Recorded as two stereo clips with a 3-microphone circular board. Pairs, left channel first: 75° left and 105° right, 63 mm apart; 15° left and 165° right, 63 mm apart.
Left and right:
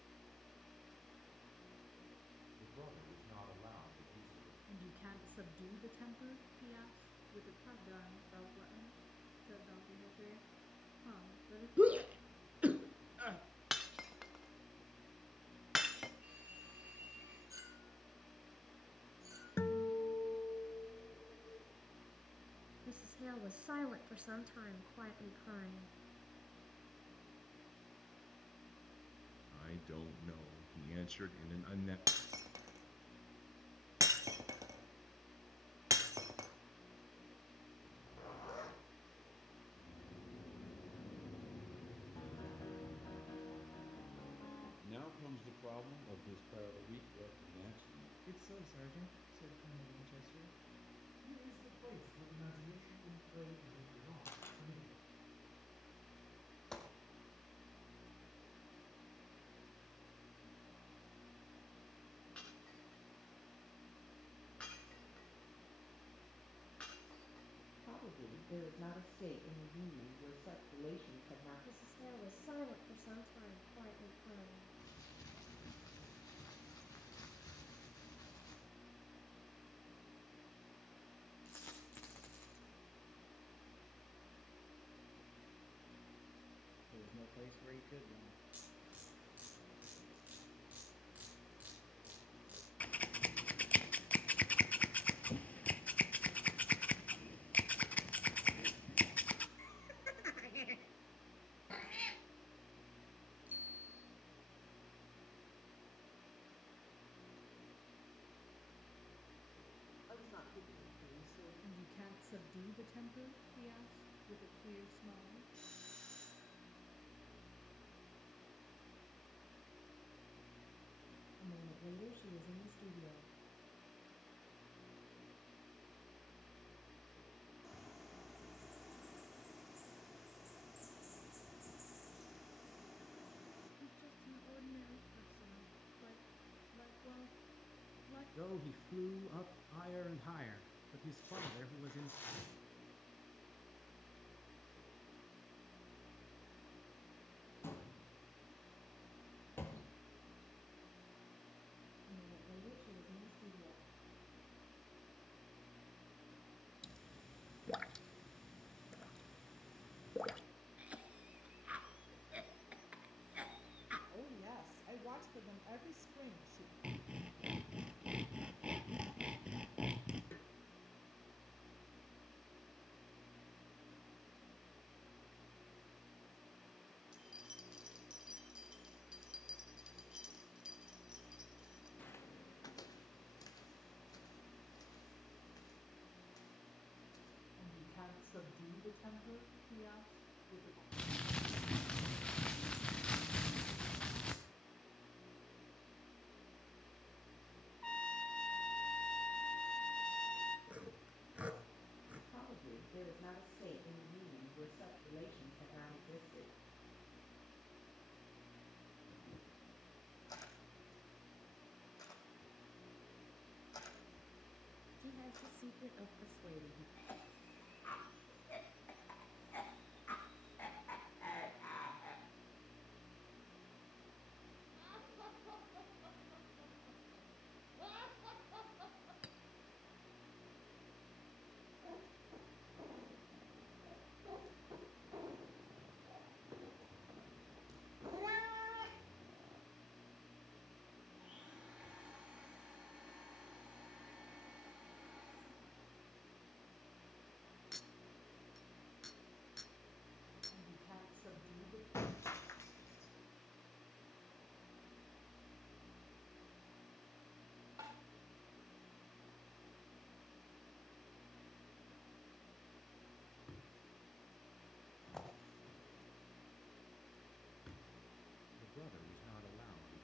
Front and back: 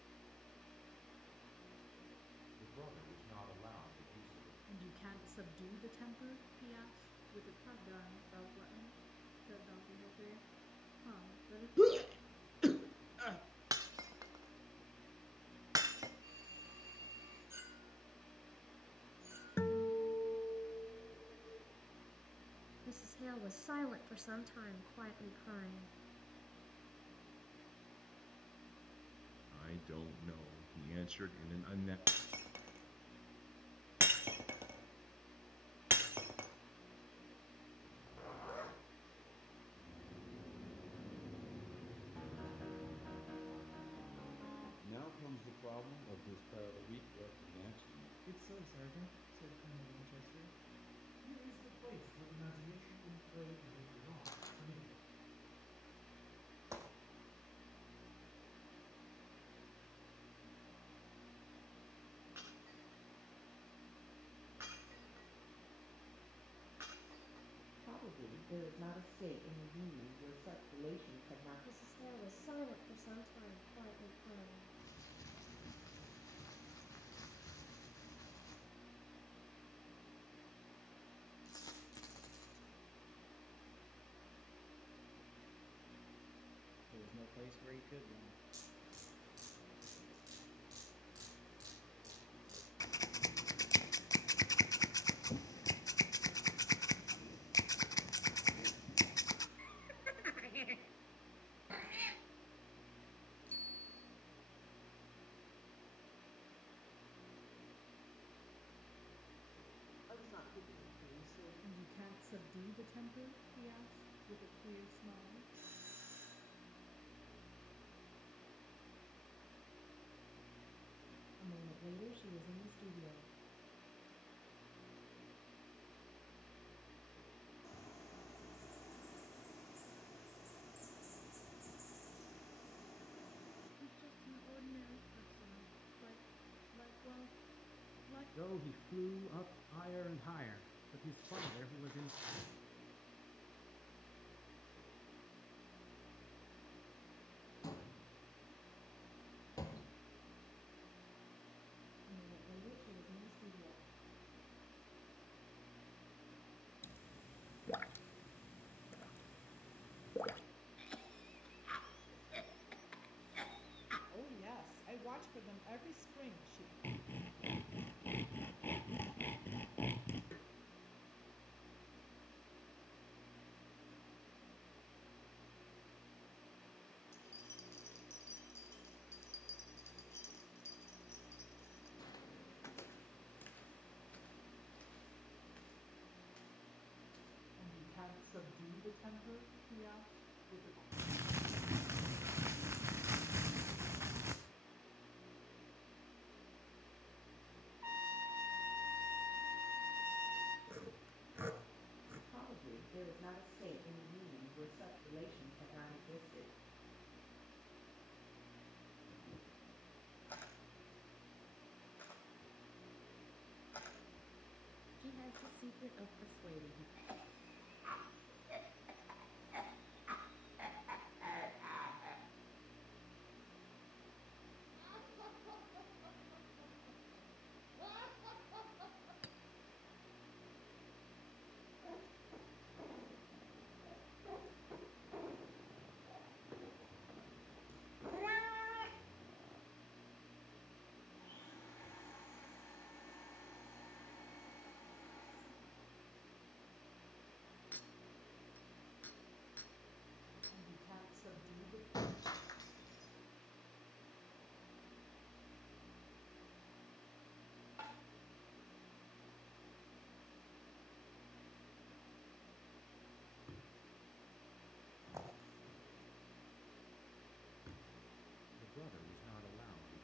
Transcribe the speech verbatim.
The brother was not allowed to do so. And you can't subdue the temper? He asked, with a tug on belt button that Donkey had there. Huh, but if... Missus Hale was silent for some time, quietly crying. I don't know, he answered in an unnatural... Now comes the problem of his prior week after the accident. It's so, Sergeant, said Colonel Winchester. Here is the place for imagination in play later on. Come in. Probably there is not a state in the Union where such relations have not... Missus Hale was silent for some time, quietly crying. There was no place where he could run. I was not thinking of doing so. And you can't subdue the temper? He asked, with a clear smile. A moment later, she was in the studio. He's just an ordinary person. Like, like, well, like... So he flew up higher and higher, but his father, who was in... A moment later, she was in the studio. Oh, yes. I watch for them every spring, she... Can't subdue the temper? He asked, with a... Probably there is not a state in the Union where such relations have not existed. She has the secret of persuading him. Can't subdue the... The brother was not allowed to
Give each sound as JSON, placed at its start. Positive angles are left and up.
{"t": 2.6, "sound": "a man speaking", "azimuth_deg": -105, "distance_m": 7.0}
{"t": 4.7, "sound": "a woman speaking", "azimuth_deg": -95, "distance_m": 1.7}
{"t": 7.7, "sound": "a woman speaking", "azimuth_deg": -155, "distance_m": 1.6}
{"t": 11.8, "sound": "a shout", "azimuth_deg": -90, "distance_m": 1.1}
{"t": 13.7, "sound": "breaking glass", "azimuth_deg": 170, "distance_m": 1.8}
{"t": 16.2, "sound": "a phone ringing", "azimuth_deg": -175, "distance_m": 10.0}
{"t": 17.5, "sound": "a clink", "azimuth_deg": -120, "distance_m": 2.5}
{"t": 19.6, "sound": "a guitar", "azimuth_deg": 45, "distance_m": 0.6}
{"t": 22.9, "sound": "a woman speaking", "azimuth_deg": -115, "distance_m": 1.1}
{"t": 29.5, "sound": "a man speaking", "azimuth_deg": 145, "distance_m": 1.1}
{"t": 32.1, "sound": "breaking glass", "azimuth_deg": -120, "distance_m": 1.5}
{"t": 37.9, "sound": "a zipper", "azimuth_deg": 75, "distance_m": 3.5}
{"t": 39.8, "sound": "a sliding door", "azimuth_deg": 95, "distance_m": 5.0}
{"t": 42.1, "sound": "a piano", "azimuth_deg": 105, "distance_m": 4.0}
{"t": 44.8, "sound": "a man speaking", "azimuth_deg": -10, "distance_m": 3.0}
{"t": 46.5, "sound": "a man speaking", "azimuth_deg": -50, "distance_m": 3.5}
{"t": 48.3, "sound": "a woman speaking", "azimuth_deg": 180, "distance_m": 1.8}
{"t": 51.2, "sound": "a man speaking", "azimuth_deg": -130, "distance_m": 7.5}
{"t": 54.2, "sound": "a camera shutter", "azimuth_deg": 25, "distance_m": 2.5}
{"t": 56.7, "sound": "a gunshot", "azimuth_deg": 155, "distance_m": 3.0}
{"t": 62.4, "sound": "breaking glass", "azimuth_deg": 145, "distance_m": 9.0}
{"t": 67.8, "sound": "a woman speaking", "azimuth_deg": 140, "distance_m": 3.5}
{"t": 71.7, "sound": "a woman speaking", "azimuth_deg": 25, "distance_m": 2.5}
{"t": 74.8, "sound": "crumpling", "azimuth_deg": 45, "distance_m": 3.5}
{"t": 81.5, "sound": "a dropped coin", "azimuth_deg": 25, "distance_m": 3.5}
{"t": 86.9, "sound": "a man speaking", "azimuth_deg": 130, "distance_m": 1.8}
{"t": 88.5, "sound": "dripping", "azimuth_deg": -165, "distance_m": 10.0}
{"t": 92.8, "sound": "scissors", "azimuth_deg": 10, "distance_m": 0.6}
{"t": 99.6, "sound": "laughter", "azimuth_deg": 65, "distance_m": 1.6}
{"t": 101.7, "sound": "a cat meowing", "azimuth_deg": 140, "distance_m": 1.1}
{"t": 103.5, "sound": "a bicycle bell", "azimuth_deg": -45, "distance_m": 3.0}
{"t": 110.1, "sound": "a woman speaking", "azimuth_deg": 35, "distance_m": 7.0}
{"t": 111.6, "sound": "a woman speaking", "azimuth_deg": 165, "distance_m": 1.7}
{"t": 115.5, "sound": "a doorbell", "azimuth_deg": 150, "distance_m": 3.5}
{"t": 121.4, "sound": "a woman speaking", "azimuth_deg": 125, "distance_m": 3.0}
{"t": 127.6, "sound": "a bird", "azimuth_deg": -20, "distance_m": 4.0}
{"t": 133.8, "sound": "a woman speaking", "azimuth_deg": 55, "distance_m": 1.2}
{"t": 138.3, "sound": "a man speaking", "azimuth_deg": -10, "distance_m": 1.4}
{"t": 141.2, "sound": "tearing paper", "azimuth_deg": 130, "distance_m": 4.5}
{"t": 147.6, "sound": "a door slam", "azimuth_deg": 25, "distance_m": 2.5}
{"t": 152.1, "sound": "a woman speaking", "azimuth_deg": -165, "distance_m": 4.5}
{"t": 156.8, "sound": "a pop", "azimuth_deg": -5, "distance_m": 0.7}
{"t": 160.8, "sound": "a cough", "azimuth_deg": -55, "distance_m": 1.6}
{"t": 164.1, "sound": "a woman speaking", "azimuth_deg": -90, "distance_m": 2.5}
{"t": 166.8, "sound": "sawing", "azimuth_deg": -35, "distance_m": 1.3}
{"t": 170.3, "sound": "a snare drum", "azimuth_deg": 40, "distance_m": 1.6}
{"t": 177.1, "sound": "keys jangling", "azimuth_deg": -30, "distance_m": 3.0}
{"t": 182.0, "sound": "footsteps", "azimuth_deg": 5, "distance_m": 0.6}
{"t": 187.6, "sound": "a woman speaking", "azimuth_deg": 130, "distance_m": 6.0}
{"t": 190.9, "sound": "crumpling", "azimuth_deg": 150, "distance_m": 1.7}
{"t": 197.8, "sound": "a trumpet", "azimuth_deg": 150, "distance_m": 1.8}
{"t": 200.7, "sound": "sawing", "azimuth_deg": -155, "distance_m": 1.7}
{"t": 202.3, "sound": "a woman speaking", "azimuth_deg": 120, "distance_m": 8.0}
{"t": 209.1, "sound": "a camera shutter", "azimuth_deg": 75, "distance_m": 4.5}
{"t": 215.0, "sound": "a woman speaking", "azimuth_deg": -115, "distance_m": 1.8}
{"t": 216.9, "sound": "a cough", "azimuth_deg": 130, "distance_m": 5.5}
{"t": 224.8, "sound": "laughter", "azimuth_deg": -175, "distance_m": 5.0}
{"t": 229.2, "sound": "a clink", "azimuth_deg": -140, "distance_m": 0.9}
{"t": 231.8, "sound": "a cat meowing", "azimuth_deg": -80, "distance_m": 5.5}
{"t": 234.2, "sound": "a cat meowing", "azimuth_deg": -110, "distance_m": 3.5}
{"t": 241.1, "sound": "a blender", "azimuth_deg": -35, "distance_m": 3.5}
{"t": 247.7, "sound": "a clink", "azimuth_deg": -10, "distance_m": 0.7}
{"t": 250.5, "sound": "a woman speaking", "azimuth_deg": -165, "distance_m": 6.5}
{"t": 251.9, "sound": "breaking glass", "azimuth_deg": 25, "distance_m": 1.9}
{"t": 257.8, "sound": "tapping", "azimuth_deg": -125, "distance_m": 5.5}
{"t": 263.5, "sound": "a thud", "azimuth_deg": 160, "distance_m": 4.0}
{"t": 268.6, "sound": "a man speaking", "azimuth_deg": 40, "distance_m": 1.4}